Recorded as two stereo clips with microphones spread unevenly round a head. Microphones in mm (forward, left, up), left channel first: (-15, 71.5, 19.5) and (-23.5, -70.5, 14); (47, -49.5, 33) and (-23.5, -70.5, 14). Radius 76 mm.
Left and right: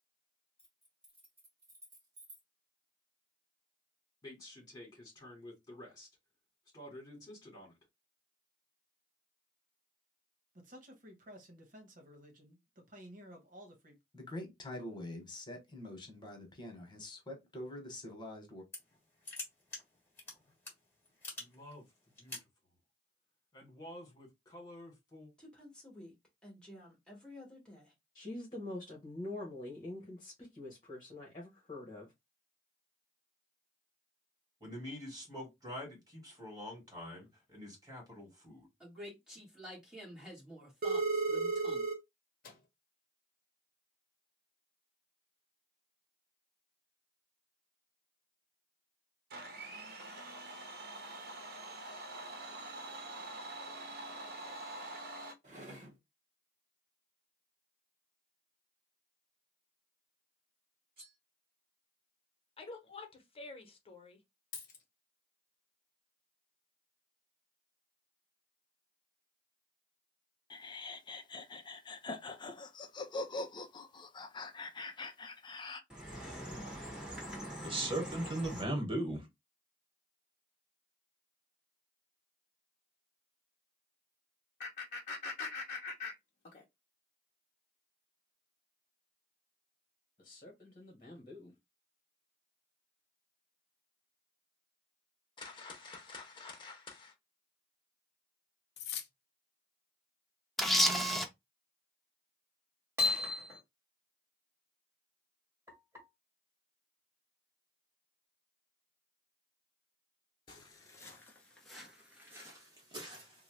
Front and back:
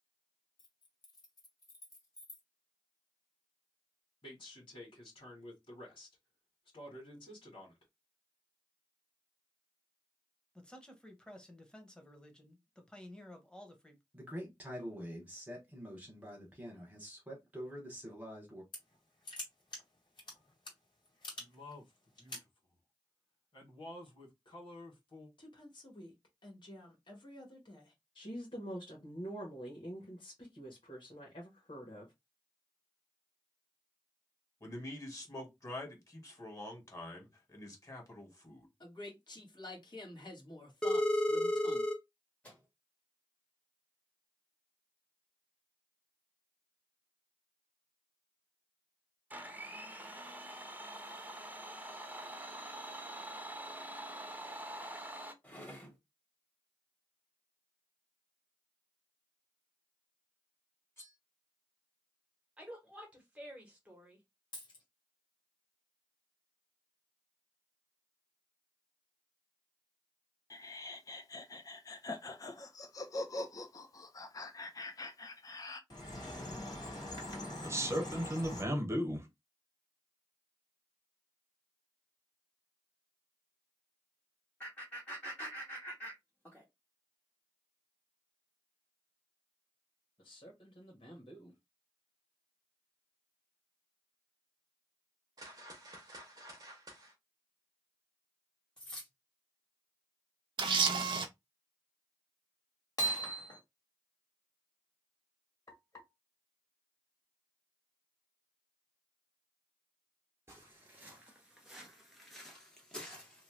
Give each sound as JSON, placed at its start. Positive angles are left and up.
{"t": 0.6, "sound": "keys jangling", "azimuth_deg": 0, "distance_m": 1.2}
{"t": 4.2, "sound": "a man speaking", "azimuth_deg": 20, "distance_m": 1.7}
{"t": 10.6, "sound": "a man speaking", "azimuth_deg": -70, "distance_m": 1.2}
{"t": 14.1, "sound": "a man speaking", "azimuth_deg": 140, "distance_m": 1.2}
{"t": 18.7, "sound": "crushing", "azimuth_deg": 10, "distance_m": 1.7}
{"t": 21.4, "sound": "a man speaking", "azimuth_deg": 20, "distance_m": 1.8}
{"t": 25.4, "sound": "a woman speaking", "azimuth_deg": 0, "distance_m": 1.6}
{"t": 28.1, "sound": "a woman speaking", "azimuth_deg": 25, "distance_m": 1.2}
{"t": 34.6, "sound": "a man speaking", "azimuth_deg": -30, "distance_m": 1.9}
{"t": 38.8, "sound": "a man speaking", "azimuth_deg": -10, "distance_m": 1.8}
{"t": 40.8, "sound": "a phone ringing", "azimuth_deg": -65, "distance_m": 0.7}
{"t": 42.4, "sound": "a microwave", "azimuth_deg": 100, "distance_m": 0.8}
{"t": 49.3, "sound": "a blender", "azimuth_deg": -100, "distance_m": 0.8}
{"t": 55.4, "sound": "a drawer", "azimuth_deg": -45, "distance_m": 1.4}
{"t": 61.0, "sound": "cutlery clinking", "azimuth_deg": -35, "distance_m": 1.5}
{"t": 62.6, "sound": "a woman speaking", "azimuth_deg": 130, "distance_m": 1.0}
{"t": 64.5, "sound": "a dropped coin", "azimuth_deg": 50, "distance_m": 1.0}
{"t": 70.5, "sound": "laughter", "azimuth_deg": 45, "distance_m": 0.5}
{"t": 75.9, "sound": "a bird", "azimuth_deg": -10, "distance_m": 1.5}
{"t": 77.6, "sound": "a man speaking", "azimuth_deg": -135, "distance_m": 1.3}
{"t": 84.6, "sound": "laughter", "azimuth_deg": 100, "distance_m": 0.8}
{"t": 90.2, "sound": "a man speaking", "azimuth_deg": 30, "distance_m": 1.2}
{"t": 95.4, "sound": "a whoosh", "azimuth_deg": 145, "distance_m": 0.8}
{"t": 98.8, "sound": "keys jangling", "azimuth_deg": 100, "distance_m": 0.6}
{"t": 100.6, "sound": "a camera shutter", "azimuth_deg": 175, "distance_m": 0.6}
{"t": 103.0, "sound": "hammering", "azimuth_deg": -20, "distance_m": 1.7}
{"t": 105.7, "sound": "frying", "azimuth_deg": -20, "distance_m": 1.7}
{"t": 110.5, "sound": "footsteps", "azimuth_deg": 120, "distance_m": 1.1}